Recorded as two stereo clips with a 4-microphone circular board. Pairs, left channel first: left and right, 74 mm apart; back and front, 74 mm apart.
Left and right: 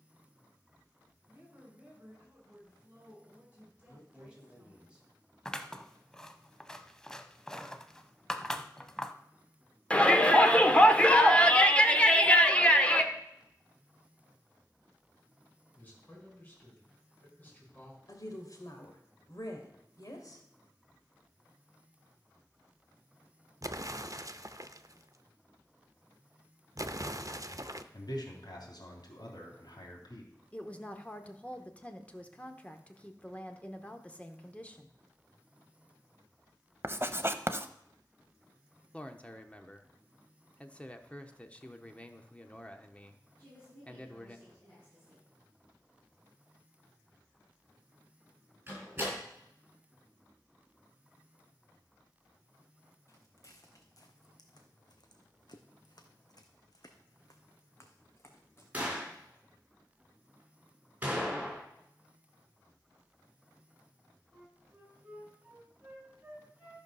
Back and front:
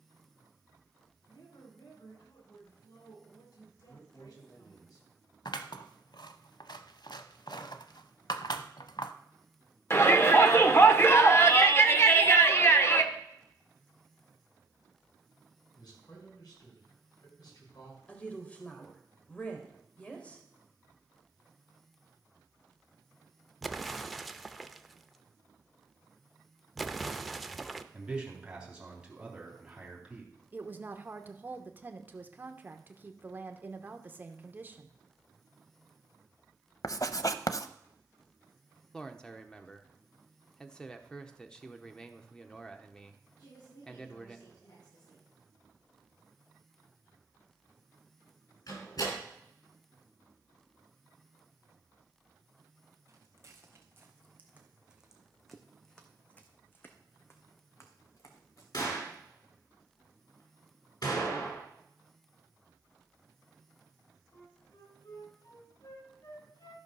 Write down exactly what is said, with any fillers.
River, river, outward flow, or to death break It is quite understood that Mister Bob... A little flower. Red, yes? Ambition passes on to other and higher peak. It was not hard to hold the tenant to his contract to keep the land in about the same condition. Florence, I remember, had said at first that she would remain with Leonora and me, and Edward and...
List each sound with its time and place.
1.3 s a woman speaking: 160° right, 5 m
3.8 s a man speaking: 165° right, 3.5 m
5.5 s scissors: 170° left, 0.7 m
9.9 s a shout: 155° left, 1.2 m
15.8 s a man speaking: 160° left, 6 m
18.1 s a woman speaking: 110° left, 2 m
23.6 s an explosion: 90° right, 0.6 m
27.9 s a man speaking: 75° left, 3 m
30.5 s a woman speaking: 35° left, 0.9 m
36.8 s writing: 145° right, 0.6 m
38.9 s a man speaking: 115° left, 0.8 m
43.4 s a woman speaking: 175° left, 6 m
48.7 s a door slam: 155° right, 7.5 m
53.1 s footsteps: 50° left, 2.0 m; by 58.6 s 145° left, 2 m
58.7 s a gunshot: 160° right, 3.5 m
64.3 s a flute: 160° right, 5 m